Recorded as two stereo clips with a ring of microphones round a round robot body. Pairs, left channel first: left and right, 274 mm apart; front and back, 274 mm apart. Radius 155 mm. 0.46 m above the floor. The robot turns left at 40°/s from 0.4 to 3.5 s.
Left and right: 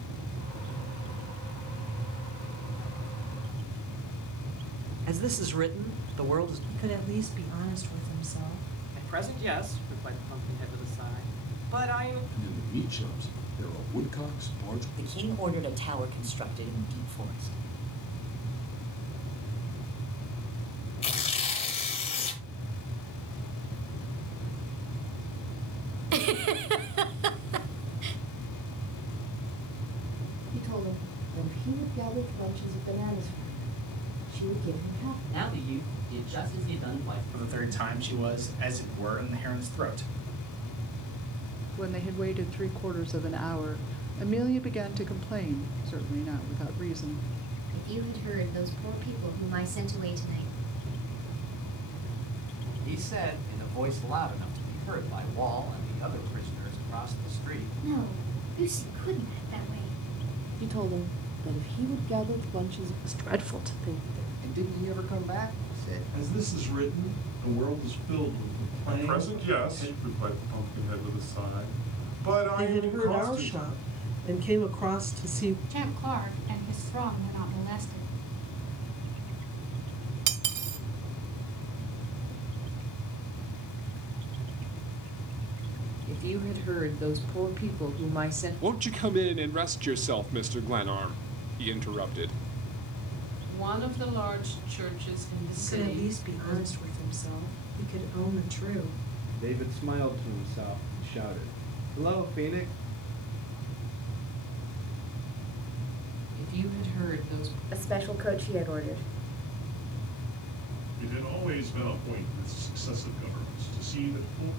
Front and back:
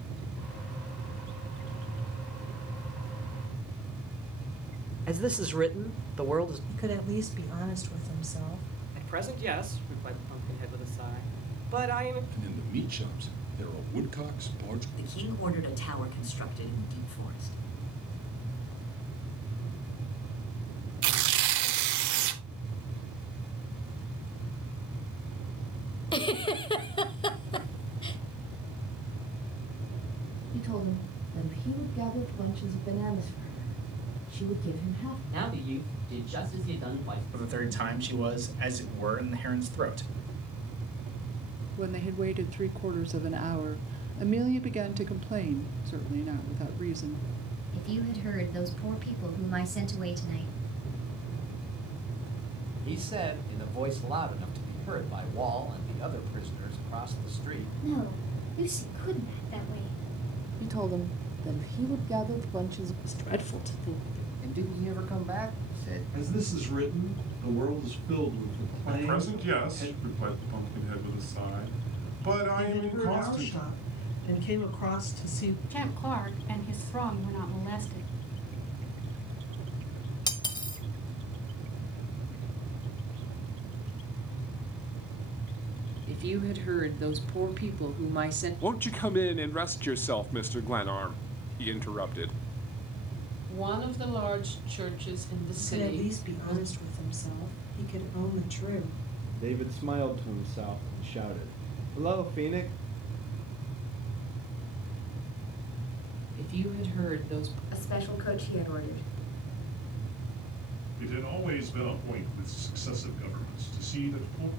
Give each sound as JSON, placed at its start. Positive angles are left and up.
{"t": 5.1, "sound": "a man speaking", "azimuth_deg": -95, "distance_m": 1.5}
{"t": 6.7, "sound": "a woman speaking", "azimuth_deg": -100, "distance_m": 2.0}
{"t": 8.9, "sound": "a man speaking", "azimuth_deg": -125, "distance_m": 2.0}
{"t": 12.3, "sound": "a man speaking", "azimuth_deg": 160, "distance_m": 1.6}
{"t": 15.0, "sound": "a man speaking", "azimuth_deg": -25, "distance_m": 2.0}
{"t": 21.0, "sound": "tearing paper", "azimuth_deg": 160, "distance_m": 1.0}
{"t": 26.1, "sound": "a giggle", "azimuth_deg": -75, "distance_m": 0.9}
{"t": 30.5, "sound": "a woman speaking", "azimuth_deg": -90, "distance_m": 6.5}
{"t": 35.3, "sound": "a man speaking", "azimuth_deg": -125, "distance_m": 3.5}
{"t": 37.3, "sound": "a man speaking", "azimuth_deg": -135, "distance_m": 2.5}
{"t": 41.8, "sound": "a woman speaking", "azimuth_deg": 175, "distance_m": 0.9}
{"t": 47.7, "sound": "a woman speaking", "azimuth_deg": -90, "distance_m": 7.0}
{"t": 52.8, "sound": "a man speaking", "azimuth_deg": -110, "distance_m": 3.0}
{"t": 57.8, "sound": "a woman speaking", "azimuth_deg": -70, "distance_m": 7.5}
{"t": 60.6, "sound": "a woman speaking", "azimuth_deg": -115, "distance_m": 1.0}
{"t": 63.0, "sound": "a woman speaking", "azimuth_deg": -10, "distance_m": 0.8}
{"t": 64.4, "sound": "a man speaking", "azimuth_deg": -95, "distance_m": 3.0}
{"t": 66.1, "sound": "a man speaking", "azimuth_deg": -130, "distance_m": 5.0}
{"t": 68.9, "sound": "a man speaking", "azimuth_deg": -125, "distance_m": 5.5}
{"t": 72.6, "sound": "a woman speaking", "azimuth_deg": -10, "distance_m": 3.0}
{"t": 75.7, "sound": "a woman speaking", "azimuth_deg": -85, "distance_m": 3.0}
{"t": 80.3, "sound": "cutlery clinking", "azimuth_deg": -75, "distance_m": 1.4}
{"t": 86.1, "sound": "a woman speaking", "azimuth_deg": -165, "distance_m": 1.6}
{"t": 88.6, "sound": "a man speaking", "azimuth_deg": -75, "distance_m": 0.8}
{"t": 93.5, "sound": "a woman speaking", "azimuth_deg": -110, "distance_m": 3.0}
{"t": 95.6, "sound": "a woman speaking", "azimuth_deg": -70, "distance_m": 7.0}
{"t": 99.4, "sound": "a man speaking", "azimuth_deg": -125, "distance_m": 1.4}
{"t": 106.4, "sound": "a woman speaking", "azimuth_deg": -115, "distance_m": 4.0}
{"t": 107.7, "sound": "a woman speaking", "azimuth_deg": -5, "distance_m": 2.5}
{"t": 111.0, "sound": "a man speaking", "azimuth_deg": -120, "distance_m": 5.5}